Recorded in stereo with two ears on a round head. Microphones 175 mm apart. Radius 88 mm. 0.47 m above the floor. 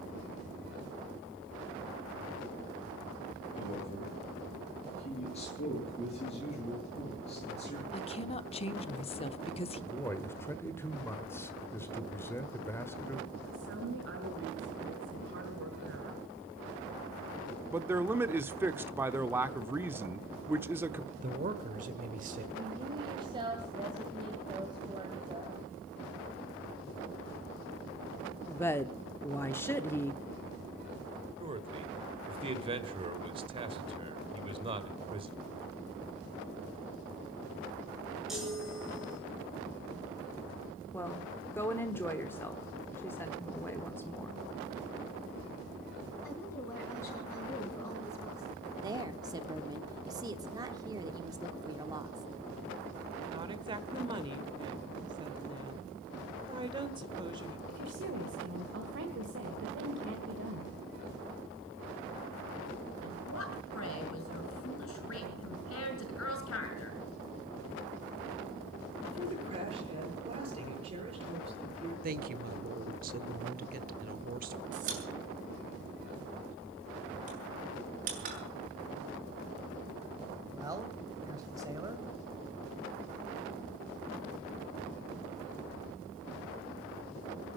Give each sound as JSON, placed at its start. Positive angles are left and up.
{"t": 3.6, "sound": "a man speaking", "side_deg": 30, "distance_m": 9.0}
{"t": 7.9, "sound": "a woman speaking", "side_deg": 30, "distance_m": 0.8}
{"t": 9.9, "sound": "a man speaking", "side_deg": 10, "distance_m": 1.4}
{"t": 13.4, "sound": "a woman speaking", "side_deg": -60, "distance_m": 5.5}
{"t": 17.7, "sound": "a man speaking", "side_deg": -10, "distance_m": 0.8}
{"t": 21.2, "sound": "a man speaking", "side_deg": -40, "distance_m": 1.4}
{"t": 22.6, "sound": "a woman speaking", "side_deg": -25, "distance_m": 2.5}
{"t": 28.5, "sound": "a woman speaking", "side_deg": 10, "distance_m": 0.8}
{"t": 31.4, "sound": "a man speaking", "side_deg": -25, "distance_m": 1.9}
{"t": 38.3, "sound": "a chime", "side_deg": 0, "distance_m": 6.5}
{"t": 40.9, "sound": "a woman speaking", "side_deg": 10, "distance_m": 1.2}
{"t": 46.2, "sound": "a woman speaking", "side_deg": 15, "distance_m": 4.0}
{"t": 48.8, "sound": "a woman speaking", "side_deg": -20, "distance_m": 1.3}
{"t": 53.3, "sound": "a woman speaking", "side_deg": -25, "distance_m": 1.4}
{"t": 57.7, "sound": "a woman speaking", "side_deg": -60, "distance_m": 1.9}
{"t": 63.0, "sound": "a woman speaking", "side_deg": 70, "distance_m": 4.5}
{"t": 69.0, "sound": "a man speaking", "side_deg": -25, "distance_m": 9.0}
{"t": 72.0, "sound": "a woman speaking", "side_deg": -45, "distance_m": 1.2}
{"t": 74.7, "sound": "a pop", "side_deg": -40, "distance_m": 7.5}
{"t": 80.5, "sound": "a man speaking", "side_deg": -15, "distance_m": 2.5}